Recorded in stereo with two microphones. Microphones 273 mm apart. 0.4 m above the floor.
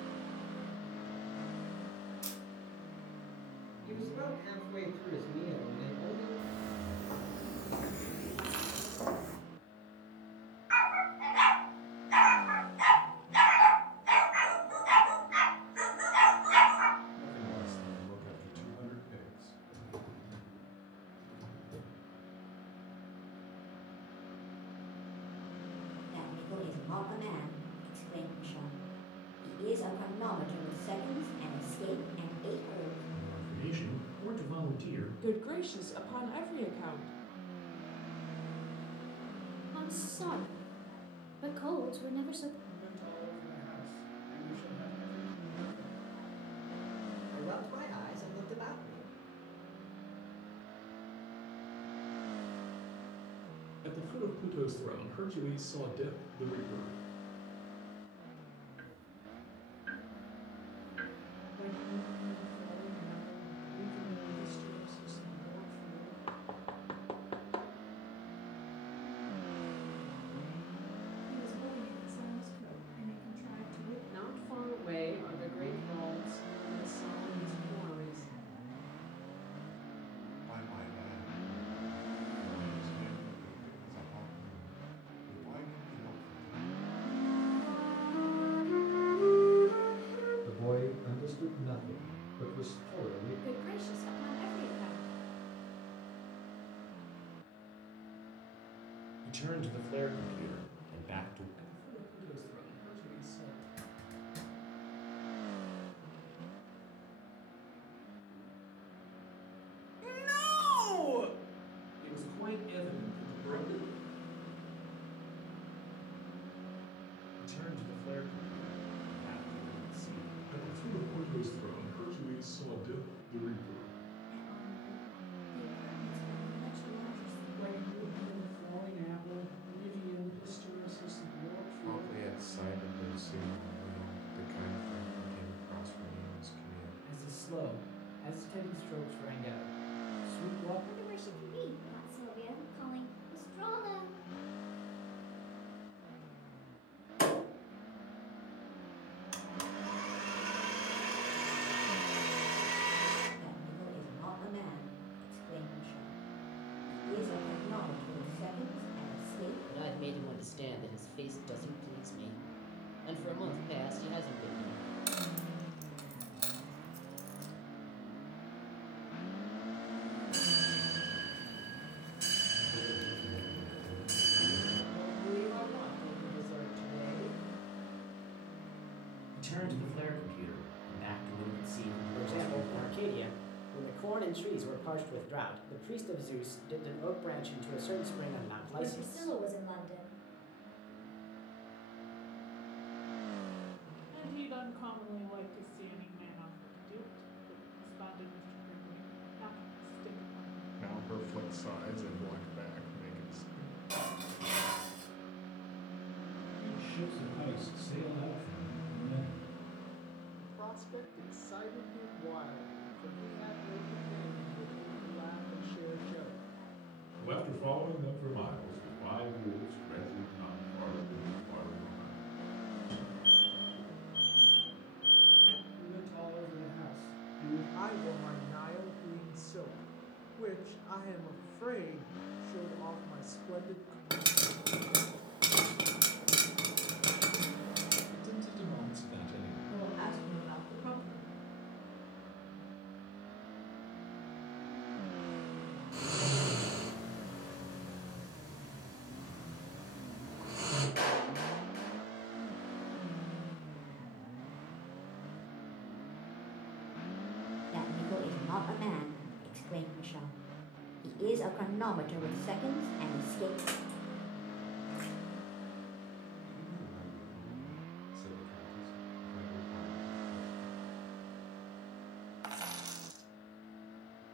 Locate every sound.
2.2 s a camera shutter: 10° left (ahead or behind), 1.3 m
3.9 s a man speaking: 35° left (ahead or behind), 3.5 m
6.4 s footsteps: 20° left (ahead or behind), 2 m; by 9.4 s centre (ahead or behind), 1.6 m
8.4 s a dropped coin: 65° right (ahead or behind), 0.7 m
10.7 s a dog barking: 45° left (ahead or behind), 1.8 m
17.1 s a man speaking: 20° left (ahead or behind), 2.0 m
19.7 s a drawer: 15° right (ahead or behind), 0.5 m
26.1 s a woman speaking: 25° left (ahead or behind), 1.8 m
33.1 s a man speaking: 60° left (ahead or behind), 3 m
35.2 s a woman speaking: 20° left (ahead or behind), 0.9 m
39.7 s a woman speaking: 15° right (ahead or behind), 0.9 m
42.7 s a man speaking: 45° right (ahead or behind), 1.5 m
47.3 s a man speaking: 25° right (ahead or behind), 1.7 m
53.8 s a man speaking: 25° right (ahead or behind), 1.0 m
58.8 s ticking: 75° right (ahead or behind), 1.0 m
61.6 s a woman speaking: 40° left (ahead or behind), 1.6 m
66.3 s knocking: 20° left (ahead or behind), 0.5 m
71.3 s a woman speaking: 30° left (ahead or behind), 3.5 m
74.1 s a woman speaking: 5° right (ahead or behind), 1.2 m
80.5 s a man speaking: 15° right (ahead or behind), 1.8 m
86.8 s a flute: 55° left (ahead or behind), 0.6 m
90.5 s a man speaking: 50° left (ahead or behind), 2.5 m
93.4 s a woman speaking: centre (ahead or behind), 1.2 m
99.2 s a man speaking: 25° right (ahead or behind), 1.0 m
101.6 s a man speaking: 40° left (ahead or behind), 1.9 m
103.6 s a zipper: 40° left (ahead or behind), 1.7 m
110.0 s a shout: 5° left (ahead or behind), 1.1 m
112.0 s a man speaking: 65° left (ahead or behind), 3 m
113.7 s a giggle: 60° left (ahead or behind), 1.1 m
117.4 s a man speaking: 15° left (ahead or behind), 1.4 m
120.5 s a man speaking: 65° left (ahead or behind), 3 m
124.3 s a woman speaking: 30° left (ahead or behind), 3 m
127.6 s a woman speaking: 35° left (ahead or behind), 3 m
131.8 s a man speaking: 35° right (ahead or behind), 1.1 m
137.1 s a man speaking: 10° left (ahead or behind), 1.4 m
140.9 s a woman speaking: 30° left (ahead or behind), 0.9 m
147.2 s a thud: 35° left (ahead or behind), 1.0 m
149.3 s a blender: 55° right (ahead or behind), 1.0 m
153.4 s a woman speaking: 20° left (ahead or behind), 1.6 m
159.7 s a woman speaking: 25° left (ahead or behind), 1.0 m
165.1 s a dropped coin: 75° right (ahead or behind), 0.7 m
170.3 s a bell: 85° right, 0.8 m
174.9 s a woman speaking: 25° right (ahead or behind), 2.5 m
179.3 s a man speaking: 30° left (ahead or behind), 2.5 m
182.1 s a man speaking: 20° left (ahead or behind), 1.0 m
188.8 s a woman speaking: 25° left (ahead or behind), 1.4 m
194.1 s a woman speaking: 20° right (ahead or behind), 0.9 m
200.8 s a man speaking: centre (ahead or behind), 1.0 m
203.9 s dishes clattering: 30° right (ahead or behind), 1.0 m
206.6 s a man speaking: 45° left (ahead or behind), 2 m
210.4 s a woman speaking: 20° left (ahead or behind), 0.8 m
217.2 s a man speaking: 50° right (ahead or behind), 1.9 m
222.9 s a fire alarm: 30° left (ahead or behind), 3 m
225.8 s a man speaking: 40° left (ahead or behind), 3.5 m
227.8 s a woman speaking: 10° left (ahead or behind), 0.8 m
234.1 s a pop: 15° right (ahead or behind), 0.7 m
238.1 s a man speaking: 25° right (ahead or behind), 1.4 m
239.7 s a woman speaking: 30° right (ahead or behind), 1.9 m
245.9 s snoring: 15° right (ahead or behind), 2 m
251.0 s a clap: 35° left (ahead or behind), 1.4 m
257.7 s a woman speaking: 5° left (ahead or behind), 0.9 m
263.6 s crushing: 10° right (ahead or behind), 2.0 m
266.5 s a man speaking: 15° right (ahead or behind), 1.8 m
272.4 s a dropped coin: 15° right (ahead or behind), 0.6 m